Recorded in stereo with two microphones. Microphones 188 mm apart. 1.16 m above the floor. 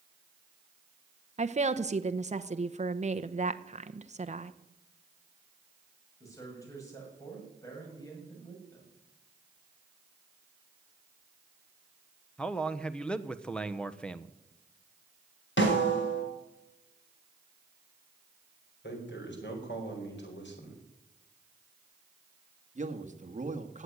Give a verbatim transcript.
I fail to see the necessity for a maid of that kind, said I. The servitors set forth, bearing the infant with them. How long have you lived with the Langmore family? I think there is no call on me to listen. Yellow is the royal color.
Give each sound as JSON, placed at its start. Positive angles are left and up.
{"t": 1.4, "sound": "a woman speaking", "side_deg": -40, "distance_m": 0.7}
{"t": 6.2, "sound": "a man speaking", "side_deg": 15, "distance_m": 7.5}
{"t": 12.4, "sound": "a man speaking", "side_deg": 5, "distance_m": 0.9}
{"t": 15.6, "sound": "a snare drum", "side_deg": 85, "distance_m": 4.5}
{"t": 18.8, "sound": "a man speaking", "side_deg": 75, "distance_m": 5.0}
{"t": 22.8, "sound": "a man speaking", "side_deg": -40, "distance_m": 1.6}